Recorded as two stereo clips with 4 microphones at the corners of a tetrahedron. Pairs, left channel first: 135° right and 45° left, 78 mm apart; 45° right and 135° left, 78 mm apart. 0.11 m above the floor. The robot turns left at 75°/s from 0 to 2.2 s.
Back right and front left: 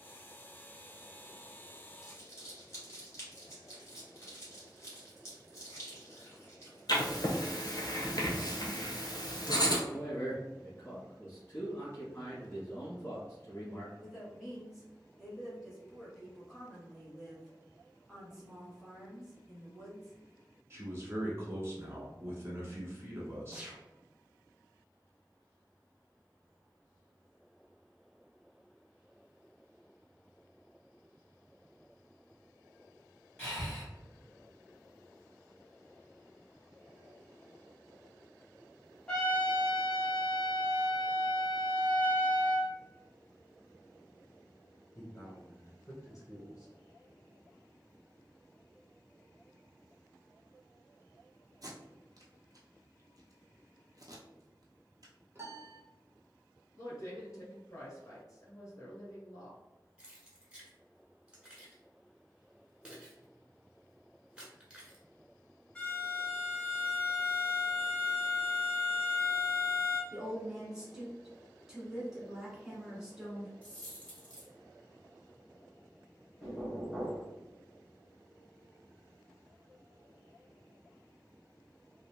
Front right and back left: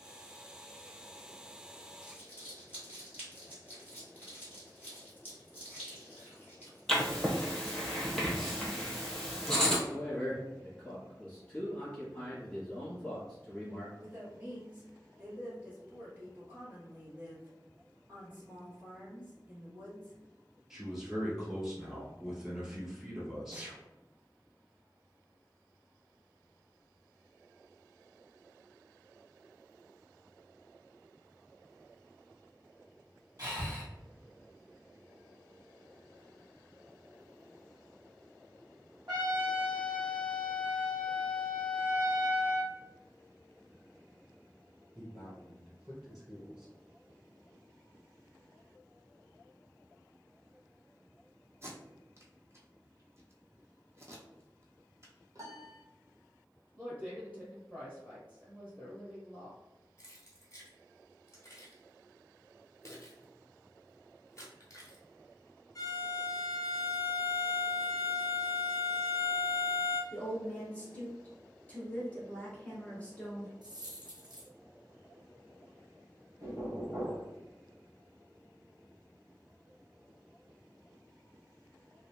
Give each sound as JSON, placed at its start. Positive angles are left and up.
{"t": 2.0, "sound": "crumpling", "azimuth_deg": -155, "distance_m": 1.6}
{"t": 6.9, "sound": "writing", "azimuth_deg": -125, "distance_m": 0.8}
{"t": 9.9, "sound": "a man speaking", "azimuth_deg": -135, "distance_m": 1.7}
{"t": 14.0, "sound": "a woman speaking", "azimuth_deg": 130, "distance_m": 1.4}
{"t": 20.7, "sound": "a man speaking", "azimuth_deg": 60, "distance_m": 1.2}
{"t": 23.5, "sound": "a gunshot", "azimuth_deg": 105, "distance_m": 0.7}
{"t": 33.4, "sound": "breathing", "azimuth_deg": 165, "distance_m": 1.9}
{"t": 39.1, "sound": "a trumpet", "azimuth_deg": 150, "distance_m": 1.6}
{"t": 45.0, "sound": "a man speaking", "azimuth_deg": -145, "distance_m": 1.9}
{"t": 51.6, "sound": "tape being pulled", "azimuth_deg": 80, "distance_m": 0.7}
{"t": 55.4, "sound": "a piano", "azimuth_deg": 100, "distance_m": 0.9}
{"t": 56.8, "sound": "a woman speaking", "azimuth_deg": -165, "distance_m": 1.9}
{"t": 60.0, "sound": "keys jangling", "azimuth_deg": -25, "distance_m": 1.0}
{"t": 65.8, "sound": "a violin", "azimuth_deg": -65, "distance_m": 0.6}
{"t": 70.1, "sound": "a woman speaking", "azimuth_deg": -25, "distance_m": 1.1}
{"t": 73.6, "sound": "a dropped coin", "azimuth_deg": 155, "distance_m": 1.6}
{"t": 76.4, "sound": "knocking", "azimuth_deg": 130, "distance_m": 1.1}